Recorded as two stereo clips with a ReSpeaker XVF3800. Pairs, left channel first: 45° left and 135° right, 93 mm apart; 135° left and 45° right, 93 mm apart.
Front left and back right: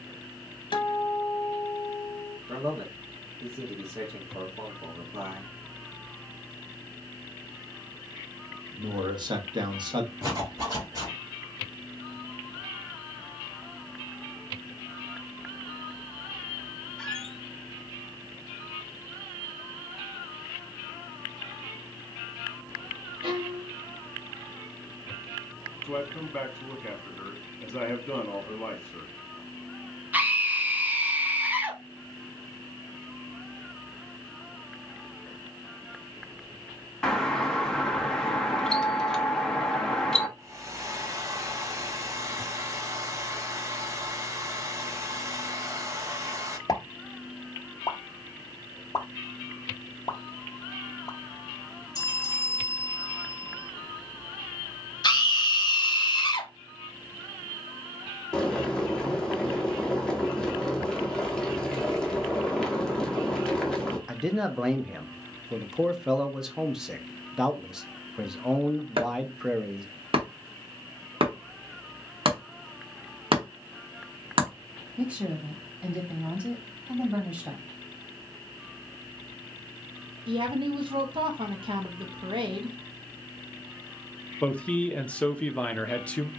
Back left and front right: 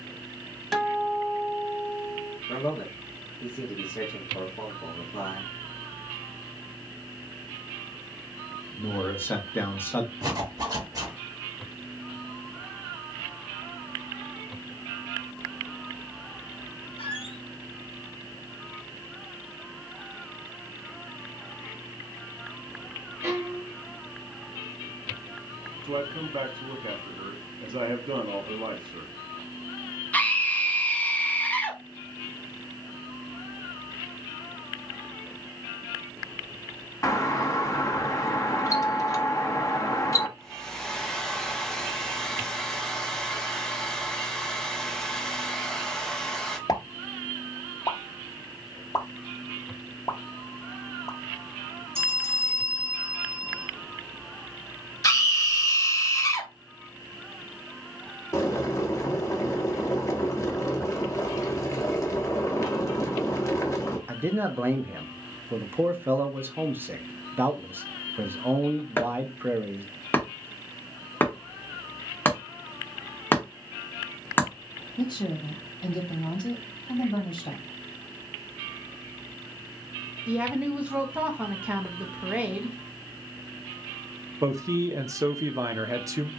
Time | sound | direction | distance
0.7 | a guitar | 45° left | 0.9 m
2.5 | a man speaking | 175° left | 1.2 m
8.7 | a man speaking | 160° right | 1.1 m
10.2 | a zipper | 90° right | 2.5 m
17.0 | a squeak | 130° left | 0.7 m
23.2 | a violin | 105° right | 1.5 m
25.8 | a man speaking | 40° right | 1.6 m
30.1 | a scream | straight behind | 0.9 m
37.0 | a doorbell | 125° left | 0.8 m
40.4 | a hair dryer | 145° right | 0.7 m
46.7 | a pop | 90° left | 0.6 m
52.0 | a bell | 60° left | 1.2 m
55.0 | a scream | 85° left | 1.1 m
58.3 | boiling | 125° left | 1.1 m
64.1 | a man speaking | 60° right | 0.6 m
69.0 | chopping | 155° right | 0.9 m
75.0 | a woman speaking | 150° left | 1.3 m
80.3 | a woman speaking | 120° right | 1.1 m
84.4 | a man speaking | 25° right | 0.6 m